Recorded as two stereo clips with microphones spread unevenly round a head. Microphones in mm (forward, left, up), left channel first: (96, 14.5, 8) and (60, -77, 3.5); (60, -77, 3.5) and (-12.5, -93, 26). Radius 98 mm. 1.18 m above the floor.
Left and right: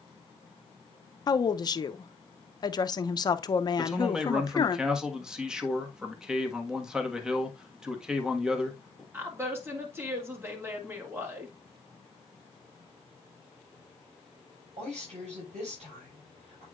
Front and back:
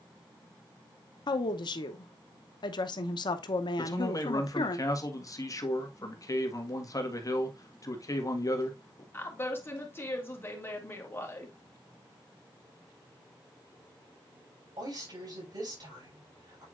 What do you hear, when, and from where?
1.3 s a woman speaking: 15° left, 0.7 m
3.8 s a man speaking: 30° right, 1.6 m
9.1 s a woman speaking: 45° right, 2.5 m
14.8 s a woman speaking: 140° right, 6 m